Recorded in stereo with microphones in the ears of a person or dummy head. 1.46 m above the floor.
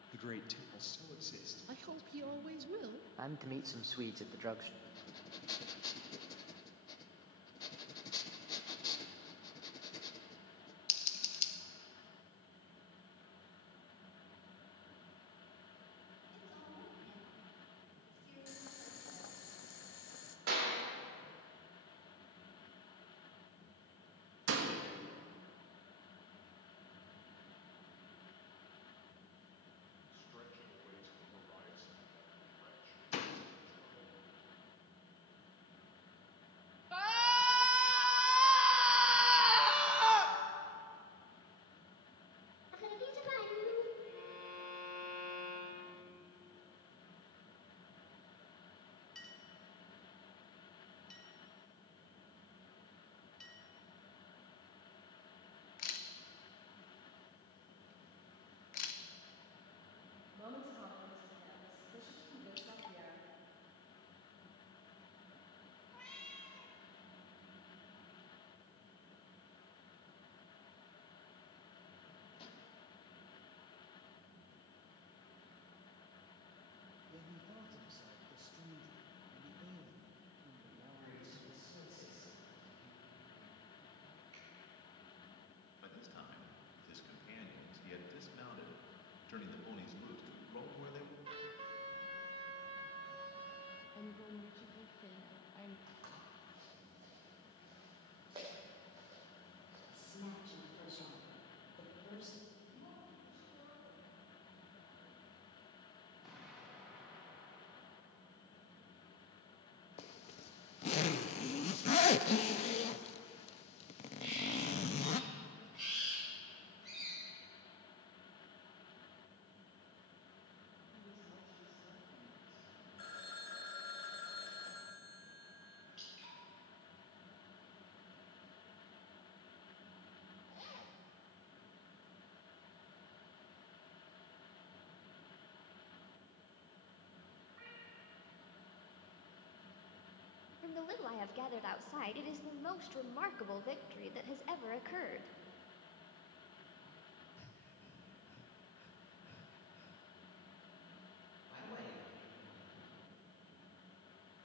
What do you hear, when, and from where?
0.1 s a man speaking: 35° left (ahead or behind), 0.6 m; by 2.7 s 30° left (ahead or behind), 4.5 m
1.7 s a woman speaking: 50° right (ahead or behind), 0.6 m
3.2 s a man speaking: 15° right (ahead or behind), 0.5 m
4.8 s breathing: 25° left (ahead or behind), 1.1 m
10.9 s scissors: 40° left (ahead or behind), 1.4 m
16.3 s a woman speaking: 70° left (ahead or behind), 3.5 m
18.5 s boiling: 65° left (ahead or behind), 0.8 m
20.5 s a clap: 60° right (ahead or behind), 3.5 m
24.5 s a door slam: 75° right (ahead or behind), 1.5 m
30.1 s a man speaking: 15° left (ahead or behind), 2 m
33.1 s a door slam: 45° left (ahead or behind), 0.7 m
36.9 s a shout: 5° right (ahead or behind), 1.4 m
42.7 s singing: 80° left, 1.0 m
44.0 s a violin: 5° right (ahead or behind), 5 m
49.1 s a clink: 5° left (ahead or behind), 1.3 m
55.8 s a camera shutter: 60° left (ahead or behind), 0.9 m
60.3 s a woman speaking: 20° right (ahead or behind), 1.9 m
62.6 s dripping: 25° left (ahead or behind), 0.6 m
65.9 s a cat meowing: 5° left (ahead or behind), 1.9 m
72.4 s a drawer: 35° left (ahead or behind), 1.8 m
77.1 s a man speaking: 25° right (ahead or behind), 1.2 m
80.9 s a man speaking: 80° left, 5 m
84.3 s a finger snap: 35° right (ahead or behind), 3 m
85.8 s a man speaking: 75° left (ahead or behind), 2 m
91.2 s a trumpet: 35° right (ahead or behind), 2.5 m
94.0 s a woman speaking: 10° left (ahead or behind), 1.1 m
95.9 s footsteps: 60° right (ahead or behind), 4 m; by 99.8 s 10° right (ahead or behind), 4.5 m
99.9 s a woman speaking: 45° left (ahead or behind), 5.5 m
102.7 s a woman speaking: 50° left (ahead or behind), 7 m
106.2 s an explosion: centre (ahead or behind), 2.0 m
110.0 s a zipper: 40° left (ahead or behind), 0.6 m
114.2 s a bird: centre (ahead or behind), 7.5 m
120.9 s a woman speaking: 35° left (ahead or behind), 2.5 m
123.0 s a phone ringing: 35° left (ahead or behind), 1.3 m
126.0 s dripping: centre (ahead or behind), 7.5 m
130.5 s a zipper: 45° left (ahead or behind), 1.0 m
137.5 s a cat meowing: 80° right, 4.5 m
140.6 s a woman speaking: 45° left (ahead or behind), 0.7 m
147.4 s breathing: 15° left (ahead or behind), 0.7 m
151.5 s a man speaking: 30° left (ahead or behind), 6.5 m